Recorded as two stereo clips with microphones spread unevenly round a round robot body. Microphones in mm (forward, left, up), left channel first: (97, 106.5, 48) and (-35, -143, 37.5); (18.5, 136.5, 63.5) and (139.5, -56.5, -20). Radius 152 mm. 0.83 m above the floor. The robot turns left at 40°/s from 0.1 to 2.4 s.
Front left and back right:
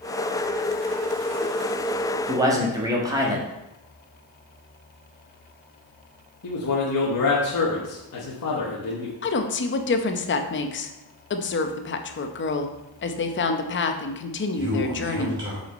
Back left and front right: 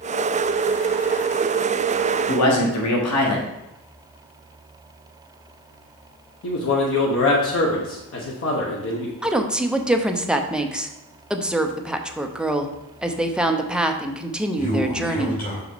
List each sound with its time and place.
2.3 s a man speaking: 170° left, 1.4 m; by 3.4 s 165° left, 1.4 m
6.4 s a man speaking: 85° left, 1.3 m
9.2 s a woman speaking: 15° left, 0.9 m
14.6 s a man speaking: 170° right, 3.5 m